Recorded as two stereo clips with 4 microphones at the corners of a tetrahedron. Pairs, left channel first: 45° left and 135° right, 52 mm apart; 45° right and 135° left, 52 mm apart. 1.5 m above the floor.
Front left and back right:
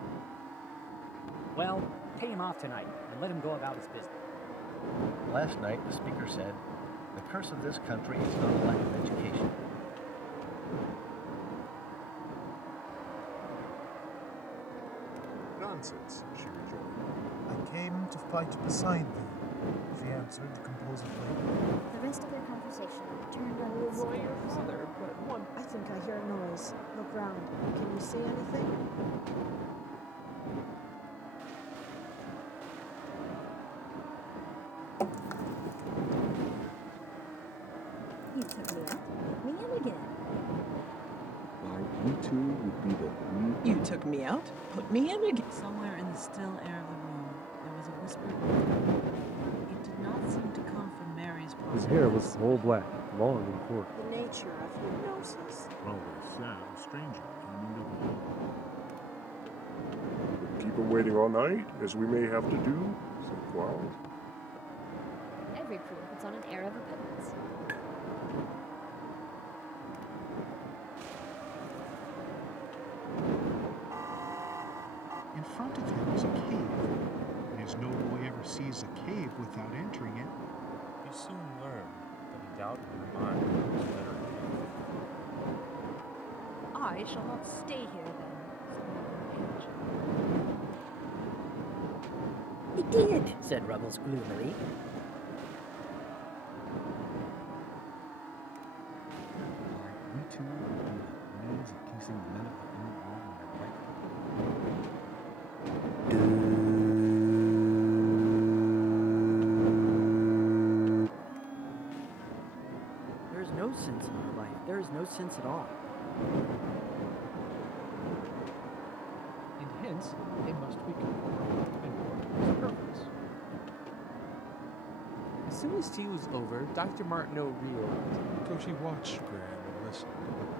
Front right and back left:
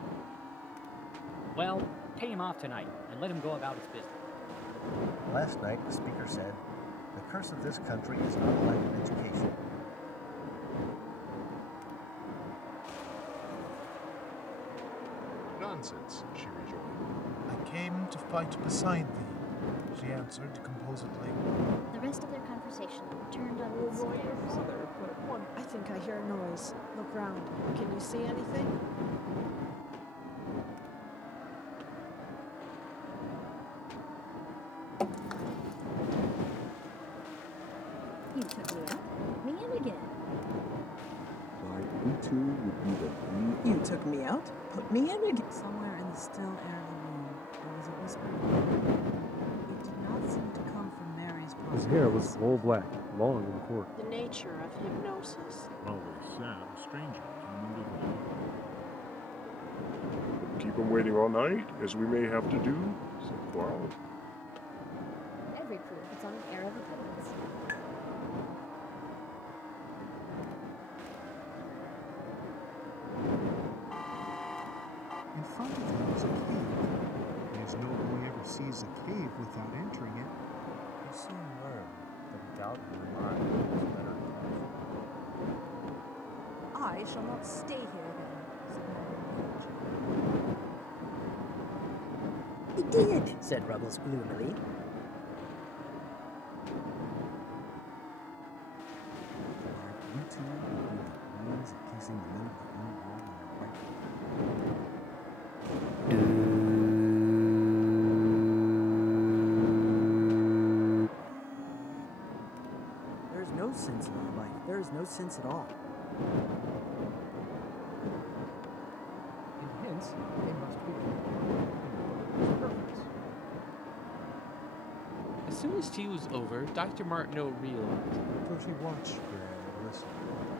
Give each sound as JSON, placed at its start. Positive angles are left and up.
{"t": 1.6, "sound": "a man speaking", "azimuth_deg": 20}
{"t": 5.3, "sound": "a man speaking", "azimuth_deg": -75}
{"t": 15.6, "sound": "a man speaking", "azimuth_deg": -150}
{"t": 17.5, "sound": "a man speaking", "azimuth_deg": 45}
{"t": 21.9, "sound": "a woman speaking", "azimuth_deg": 25}
{"t": 23.6, "sound": "a woman speaking", "azimuth_deg": -25}
{"t": 25.6, "sound": "a woman speaking", "azimuth_deg": 40}
{"t": 35.0, "sound": "dripping", "azimuth_deg": 30}
{"t": 38.3, "sound": "a woman speaking", "azimuth_deg": 70}
{"t": 41.6, "sound": "a man speaking", "azimuth_deg": -20}
{"t": 43.6, "sound": "a woman speaking", "azimuth_deg": -60}
{"t": 45.5, "sound": "a woman speaking", "azimuth_deg": -55}
{"t": 51.7, "sound": "a man speaking", "azimuth_deg": 180}
{"t": 54.0, "sound": "a woman speaking", "azimuth_deg": -120}
{"t": 55.8, "sound": "a man speaking", "azimuth_deg": 80}
{"t": 60.4, "sound": "a man speaking", "azimuth_deg": -115}
{"t": 65.5, "sound": "a woman speaking", "azimuth_deg": -50}
{"t": 67.7, "sound": "tapping", "azimuth_deg": 170}
{"t": 73.9, "sound": "a buzzer", "azimuth_deg": -125}
{"t": 75.3, "sound": "a man speaking", "azimuth_deg": 145}
{"t": 81.0, "sound": "a man speaking", "azimuth_deg": -40}
{"t": 86.7, "sound": "a woman speaking", "azimuth_deg": 105}
{"t": 92.8, "sound": "a man speaking", "azimuth_deg": -80}
{"t": 99.7, "sound": "a man speaking", "azimuth_deg": -20}
{"t": 106.1, "sound": "singing", "azimuth_deg": -165}
{"t": 111.2, "sound": "a phone buzzing", "azimuth_deg": 170}
{"t": 113.3, "sound": "a man speaking", "azimuth_deg": -75}
{"t": 119.6, "sound": "a man speaking", "azimuth_deg": 150}
{"t": 125.5, "sound": "a man speaking", "azimuth_deg": 35}
{"t": 128.4, "sound": "a man speaking", "azimuth_deg": -45}